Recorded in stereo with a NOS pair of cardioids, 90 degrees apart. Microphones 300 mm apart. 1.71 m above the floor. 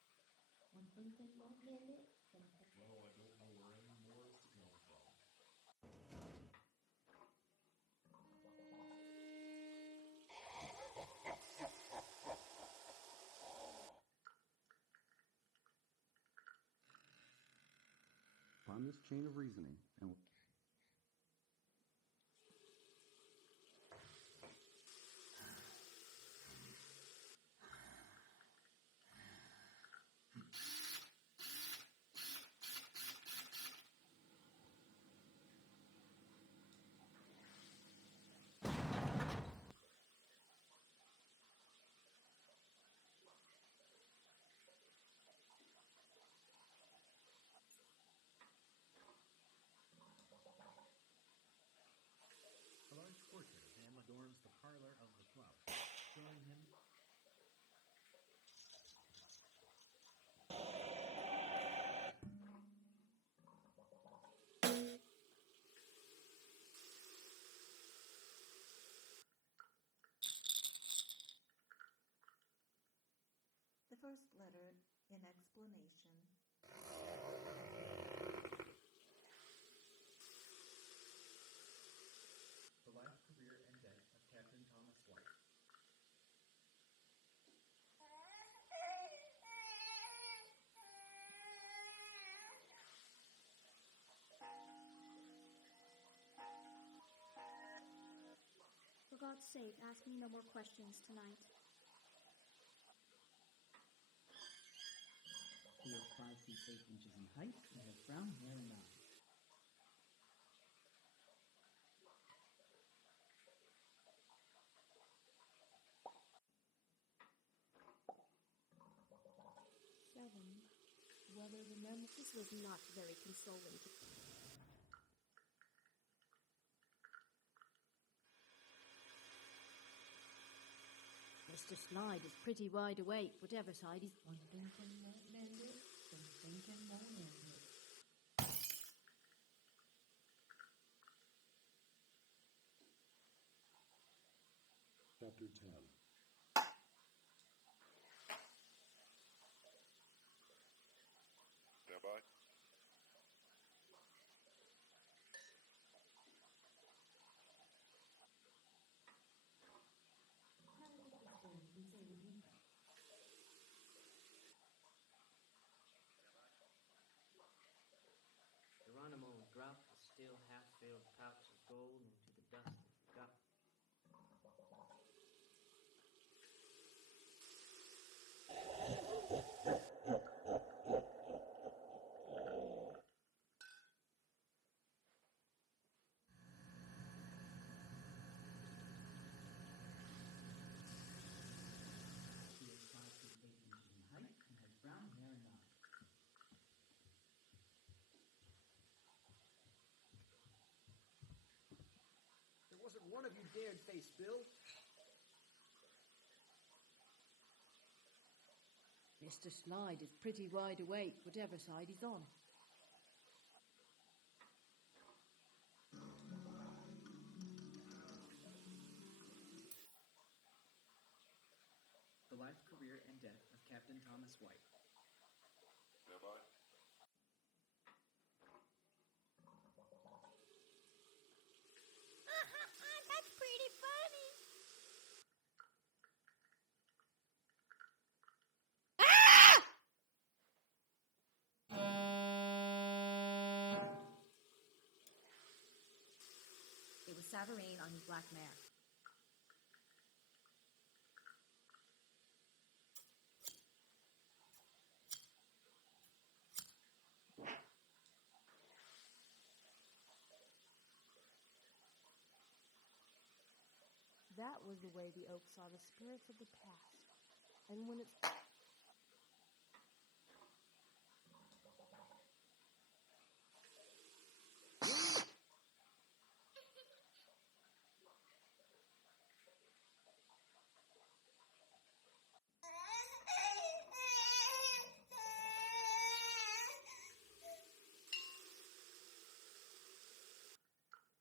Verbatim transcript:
One thing that won't hand it. Well, I don't know where any more is to come from. Upon this chain of reasoning, and a large portrait adorns the parlor of the club, showing him the first letter in explanation. The life, career, and death of Captain Thomas White. For God's sake, ask me no more questions tonight. He is five feet eight inches in height and has brown hair and eyes. Seven. Whether the nemesis was not very consoling. Mister Slide is pretty wide awake, whatever side he's... One thing can mend it, something can mend it. Chapter ten. Stand by. Geronimo dropped the still half-filled pouch of gold into the dust of the cup. He is five feet eight inches in height and has brown hair and eyes. Wasn't one of you dared face Bill. Mister Slide is pretty wide awake, whatever side he's on. The life, career, and death of Captain Thomas White. Stand by. That's pretty funny. Ah! It was Savarine on his black mare. That was the way the oak saw the spirits of the past. And when it's...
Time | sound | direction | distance
0.7 | a woman speaking | 20° left | 8.5 m
2.7 | a man speaking | 30° left | 9 m
5.8 | a cupboard door | straight ahead | 1.1 m
8.2 | a violin | 50° right | 7.5 m
10.3 | laughter | 5° right | 1.2 m
16.8 | a squeak | 45° right | 4 m
18.7 | a man speaking | 65° right | 0.6 m
20.2 | whispering | 35° left | 1.8 m
23.9 | footsteps | 10° right | 8 m
25.3 | a gasp | 55° right | 3 m
30.5 | a drill | 15° right | 9 m
33.9 | a microwave | 45° right | 7.5 m
38.6 | a sliding door | straight ahead | 0.6 m
47.7 | keys jangling | 25° left | 4 m
52.9 | a man speaking | 60° right | 1.3 m
55.7 | a gunshot | 25° right | 0.6 m
58.5 | a bird | 25° left | 9 m
60.5 | a shout | 20° right | 1.5 m
62.2 | dishes clattering | 10° right | 3.5 m
64.6 | a snare drum | 40° right | 0.6 m
70.2 | a rattle | 15° right | 0.8 m
73.9 | a woman speaking | 10° left | 3 m
76.6 | a zipper | 15° right | 5 m
82.8 | a man speaking | 35° right | 6 m
88.0 | a baby crying | 10° right | 3 m
94.4 | a chime | 10° right | 1.1 m
99.1 | a woman speaking | 40° left | 1.4 m
104.3 | a bird | 50° right | 0.9 m
105.8 | a man speaking | 40° left | 1.5 m
112.3 | dishes clattering | 40° right | 4.5 m
116.0 | a pop | 5° left | 3 m
120.0 | a woman speaking | 25° left | 1.3 m
122.2 | a woman speaking | 40° left | 0.7 m
124.0 | a sliding door | 25° left | 3 m
128.2 | a hair dryer | 45° right | 2.5 m
131.5 | a woman speaking | 50° left | 0.7 m
134.2 | a woman speaking | 55° right | 2 m
138.4 | breaking glass | 50° right | 3 m
145.2 | a man speaking | 20° right | 1.7 m
146.6 | tapping | 10° right | 0.6 m
148.3 | a clap | 30° left | 2.0 m
151.9 | a man speaking | 35° right | 0.6 m
155.3 | a clink | 15° right | 3.5 m
160.8 | a woman speaking | 10° right | 6 m
166.2 | a man speaking | 50° right | 7.5 m
168.9 | a man speaking | 60° left | 3 m
172.3 | tape being pulled | 55° left | 1.4 m
178.5 | laughter | 20° right | 0.6 m
183.6 | a clink | 65° right | 4 m
186.3 | a rattle | 35° right | 8.5 m
192.6 | a man speaking | 55° left | 4 m
196.0 | a cupboard door | 65° left | 1.0 m
202.7 | a man speaking | 55° left | 1.7 m
204.5 | a clink | 35° left | 7.5 m
209.2 | a woman speaking | 30° right | 0.9 m
215.9 | a guitar | 55° left | 7 m
219.7 | a dropped coin | 15° right | 3.5 m
222.3 | a man speaking | 50° left | 2 m
226.1 | a man speaking | 20° left | 2.5 m
232.3 | laughter | 70° right | 0.6 m
239.0 | a scream | 30° right | 0.7 m
241.7 | an alarm | 20° right | 4 m
245.1 | cutlery clinking | 45° left | 3 m
247.1 | a woman speaking | 55° left | 1.4 m
252.9 | scissors | 40° right | 2 m
257.4 | a whoosh | 25° right | 0.8 m
264.3 | a woman speaking | 10° left | 0.7 m
268.2 | a clap | 15° left | 1.4 m
274.8 | a drill | 15° right | 0.7 m
276.6 | a giggle | 55° right | 4.5 m
282.6 | a baby crying | 35° left | 2 m
288.1 | a bell | 30° left | 6 m